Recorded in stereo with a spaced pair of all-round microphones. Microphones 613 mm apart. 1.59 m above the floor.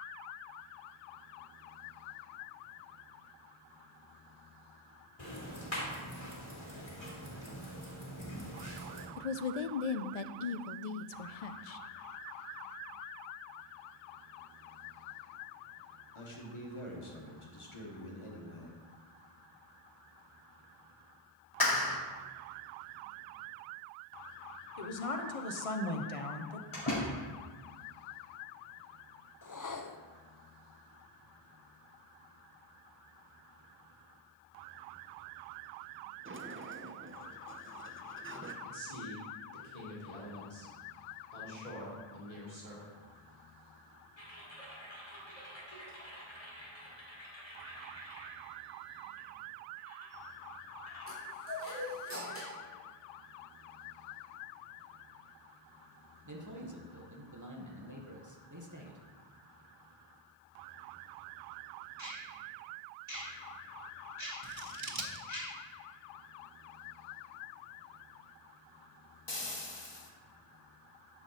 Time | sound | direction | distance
5.2 | ticking | 65° left (ahead or behind) | 3.5 m
9.2 | a woman speaking | 75° left (ahead or behind) | 0.7 m
16.1 | a man speaking | 50° left (ahead or behind) | 1.7 m
21.6 | a clap | 35° left (ahead or behind) | 1.1 m
24.8 | a woman speaking | 65° left (ahead or behind) | 1.0 m
26.7 | a door slam | 55° left (ahead or behind) | 4.5 m
29.4 | a whoosh | 35° left (ahead or behind) | 0.5 m
36.2 | a sliding door | 20° right (ahead or behind) | 0.6 m
38.6 | a man speaking | 65° right (ahead or behind) | 3.5 m
44.2 | typing on a keyboard | 70° left (ahead or behind) | 2.5 m
51.1 | a chime | 25° right (ahead or behind) | 4 m
56.2 | a man speaking | 30° right (ahead or behind) | 1.6 m
62.0 | ticking | 40° right (ahead or behind) | 4.5 m
64.4 | scissors | 50° right (ahead or behind) | 1.1 m
69.3 | frying | 45° left (ahead or behind) | 1.2 m